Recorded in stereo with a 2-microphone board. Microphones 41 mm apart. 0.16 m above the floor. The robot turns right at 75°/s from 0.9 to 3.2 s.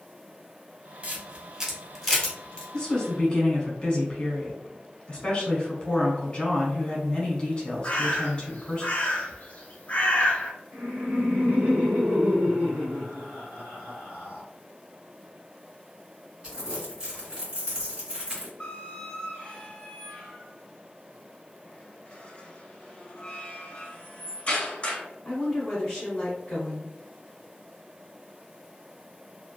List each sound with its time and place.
1.0 s a camera shutter: 30° right (ahead or behind), 1.0 m; by 2.6 s 25° left (ahead or behind), 1.0 m
2.7 s a woman speaking: 15° left (ahead or behind), 1.1 m; by 8.8 s 25° left (ahead or behind), 1.1 m
7.8 s a bird: 40° left (ahead or behind), 0.8 m
10.7 s laughter: 45° right (ahead or behind), 1.8 m
16.4 s crumpling: 20° right (ahead or behind), 1.6 m
18.6 s a squeak: 25° left (ahead or behind), 1.1 m
25.2 s a woman speaking: 5° left (ahead or behind), 1.2 m